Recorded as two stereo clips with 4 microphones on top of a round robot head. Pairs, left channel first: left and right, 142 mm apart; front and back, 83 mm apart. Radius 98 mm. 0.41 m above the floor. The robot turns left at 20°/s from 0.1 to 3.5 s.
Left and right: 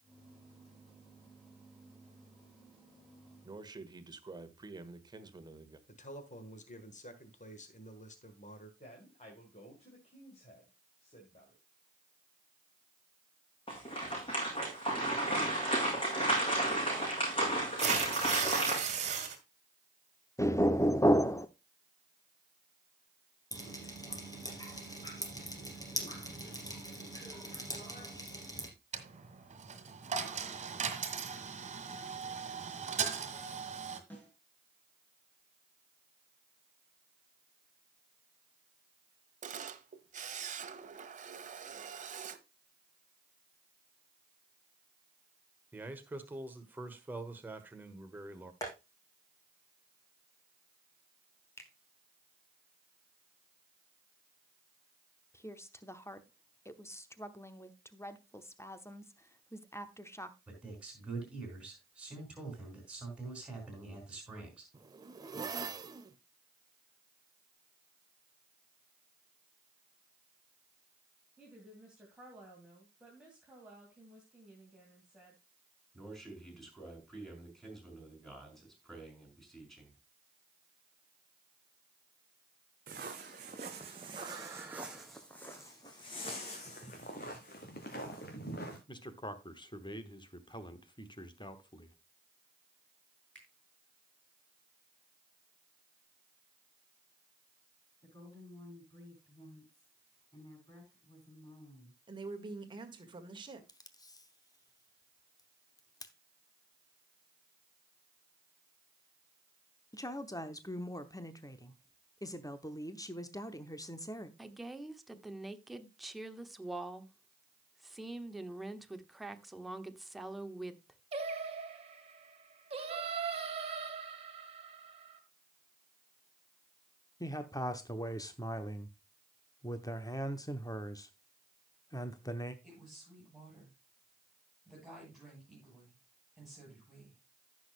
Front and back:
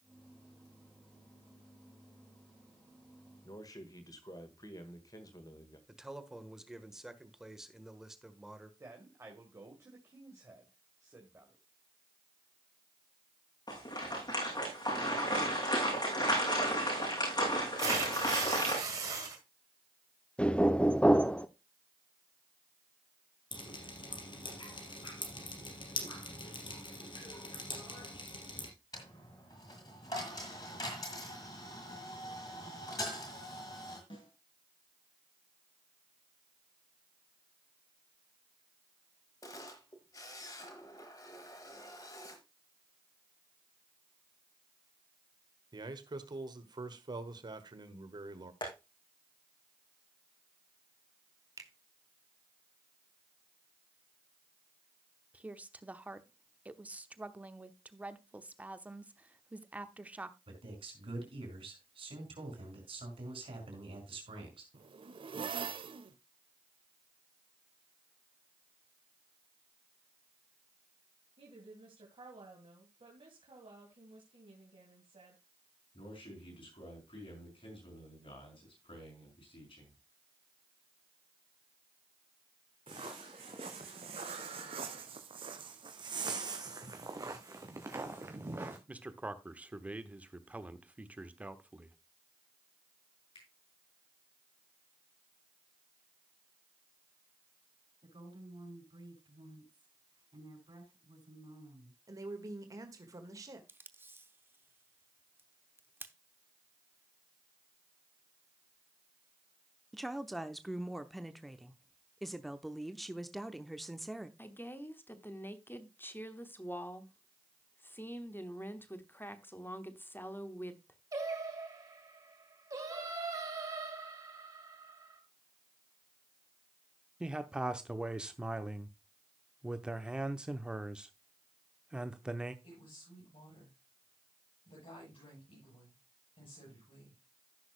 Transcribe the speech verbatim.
Nor should he describe preeminent kinsmen of the god. The telephone was given second place in the list of modern... Then I will go to the King's Head, said Valley. The ice crystals that first fell this afternoon were very large. Pierced to the heart, it was struggling with dreadful spasms whose aftershock. But Dick's good ears soon told him that something was happening at the springs. Neither did Mister Carlyle know, but Miss Carlyle came whisking in again and said, nor should he describe preeminent kinsmen of the gods as praying and beseeching. Mister Crocker surveyed his repellent features doubtfully. The Golden One breathed once, and their breath was a moan. And they were being answered from the ship. The child's eyes grew more penetrating. Isabel believed she was doubting her sincerity. I gazed at the naked, cheerless wall, seamed and rent with cracks along its sallow width. She had passed away smiling, with their hands in hers, and the naked... It was sweet water. The guide drank eagerly, and so did we.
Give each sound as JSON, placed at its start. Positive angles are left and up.
{"t": 3.4, "sound": "a man speaking", "azimuth_deg": -35, "distance_m": 1.5}
{"t": 5.9, "sound": "a man speaking", "azimuth_deg": 95, "distance_m": 1.4}
{"t": 8.8, "sound": "a man speaking", "azimuth_deg": 130, "distance_m": 2.5}
{"t": 13.7, "sound": "a rattle", "azimuth_deg": 35, "distance_m": 6.0}
{"t": 17.8, "sound": "tearing paper", "azimuth_deg": -130, "distance_m": 2.0}
{"t": 20.4, "sound": "knocking", "azimuth_deg": 55, "distance_m": 0.8}
{"t": 23.5, "sound": "dripping", "azimuth_deg": 25, "distance_m": 3.5}
{"t": 28.9, "sound": "a dropped coin", "azimuth_deg": -50, "distance_m": 1.9}
{"t": 34.1, "sound": "a snare drum", "azimuth_deg": 10, "distance_m": 7.0}
{"t": 39.4, "sound": "a camera shutter", "azimuth_deg": -55, "distance_m": 1.1}
{"t": 45.7, "sound": "a man speaking", "azimuth_deg": -165, "distance_m": 1.5}
{"t": 48.6, "sound": "tapping", "azimuth_deg": 25, "distance_m": 6.0}
{"t": 51.6, "sound": "a finger snap", "azimuth_deg": 155, "distance_m": 1.6}
{"t": 55.3, "sound": "a woman speaking", "azimuth_deg": 130, "distance_m": 1.0}
{"t": 60.5, "sound": "a man speaking", "azimuth_deg": -175, "distance_m": 5.0}
{"t": 64.7, "sound": "a zipper", "azimuth_deg": -155, "distance_m": 0.6}
{"t": 71.4, "sound": "a woman speaking", "azimuth_deg": -175, "distance_m": 2.5}
{"t": 75.9, "sound": "a man speaking", "azimuth_deg": 0, "distance_m": 5.5}
{"t": 82.9, "sound": "footsteps", "azimuth_deg": -130, "distance_m": 1.9}
{"t": 88.9, "sound": "a man speaking", "azimuth_deg": 115, "distance_m": 1.2}
{"t": 93.3, "sound": "a finger snap", "azimuth_deg": 10, "distance_m": 7.0}
{"t": 98.0, "sound": "a woman speaking", "azimuth_deg": 155, "distance_m": 5.5}
{"t": 102.1, "sound": "a woman speaking", "azimuth_deg": -140, "distance_m": 1.6}
{"t": 103.7, "sound": "tape being pulled", "azimuth_deg": 130, "distance_m": 0.9}
{"t": 109.9, "sound": "a woman speaking", "azimuth_deg": 85, "distance_m": 0.8}
{"t": 114.4, "sound": "a woman speaking", "azimuth_deg": 0, "distance_m": 1.1}
{"t": 121.1, "sound": "singing", "azimuth_deg": -130, "distance_m": 1.4}
{"t": 127.2, "sound": "a man speaking", "azimuth_deg": 110, "distance_m": 0.8}
{"t": 132.6, "sound": "a woman speaking", "azimuth_deg": 0, "distance_m": 8.5}